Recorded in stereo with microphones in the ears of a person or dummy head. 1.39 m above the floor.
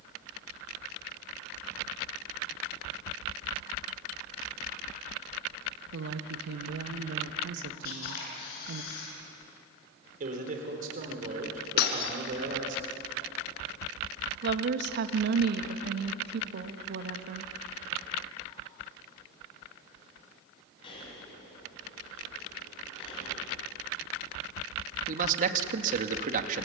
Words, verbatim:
The life became more and more oppressive to me. And it was a difficult storm voyage, but there was no way to rest. Lovers have no need of any people whatever. We must next consider the production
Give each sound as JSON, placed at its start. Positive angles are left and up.
{"t": 5.9, "sound": "a woman speaking", "side_deg": -65, "distance_m": 1.1}
{"t": 7.8, "sound": "a camera shutter", "side_deg": 55, "distance_m": 9.5}
{"t": 10.2, "sound": "a man speaking", "side_deg": -50, "distance_m": 3.5}
{"t": 11.8, "sound": "breaking glass", "side_deg": 60, "distance_m": 2.5}
{"t": 14.4, "sound": "a woman speaking", "side_deg": -55, "distance_m": 1.6}
{"t": 20.8, "sound": "breathing", "side_deg": 30, "distance_m": 9.5}
{"t": 25.1, "sound": "a man speaking", "side_deg": -50, "distance_m": 1.6}